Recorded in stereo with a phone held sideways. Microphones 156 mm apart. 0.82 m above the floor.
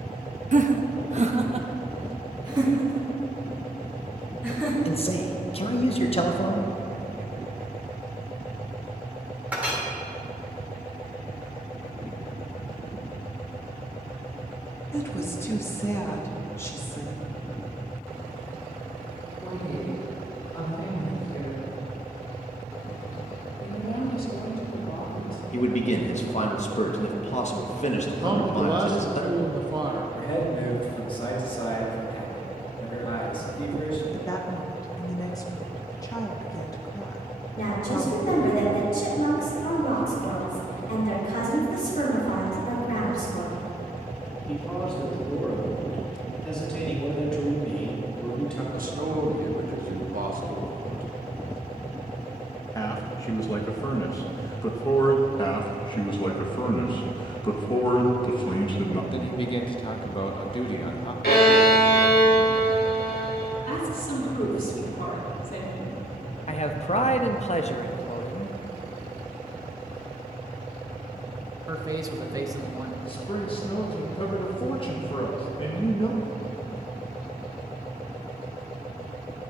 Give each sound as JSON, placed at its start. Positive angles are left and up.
{"t": 0.5, "sound": "laughter", "side_deg": -55, "distance_m": 0.6}
{"t": 4.8, "sound": "a man speaking", "side_deg": 40, "distance_m": 0.8}
{"t": 9.5, "sound": "a clink", "side_deg": -10, "distance_m": 1.7}
{"t": 14.9, "sound": "a woman speaking", "side_deg": 15, "distance_m": 0.9}
{"t": 19.4, "sound": "a woman speaking", "side_deg": 25, "distance_m": 2.0}
{"t": 23.6, "sound": "a woman speaking", "side_deg": 70, "distance_m": 2.0}
{"t": 25.5, "sound": "a man speaking", "side_deg": 50, "distance_m": 0.9}
{"t": 28.2, "sound": "a man speaking", "side_deg": -25, "distance_m": 0.6}
{"t": 30.1, "sound": "a man speaking", "side_deg": 30, "distance_m": 1.4}
{"t": 34.1, "sound": "a woman speaking", "side_deg": 25, "distance_m": 0.7}
{"t": 37.5, "sound": "a woman speaking", "side_deg": 65, "distance_m": 3.0}
{"t": 44.5, "sound": "a man speaking", "side_deg": 5, "distance_m": 1.6}
{"t": 48.7, "sound": "a man speaking", "side_deg": -65, "distance_m": 1.1}
{"t": 52.8, "sound": "a man speaking", "side_deg": 20, "distance_m": 0.8}
{"t": 55.4, "sound": "a man speaking", "side_deg": 30, "distance_m": 0.9}
{"t": 59.1, "sound": "a man speaking", "side_deg": 35, "distance_m": 0.7}
{"t": 61.2, "sound": "a violin", "side_deg": 85, "distance_m": 1.5}
{"t": 63.6, "sound": "a woman speaking", "side_deg": 60, "distance_m": 2.0}
{"t": 66.5, "sound": "a man speaking", "side_deg": 45, "distance_m": 0.5}
{"t": 71.7, "sound": "a man speaking", "side_deg": -20, "distance_m": 0.6}
{"t": 73.0, "sound": "a man speaking", "side_deg": 35, "distance_m": 0.9}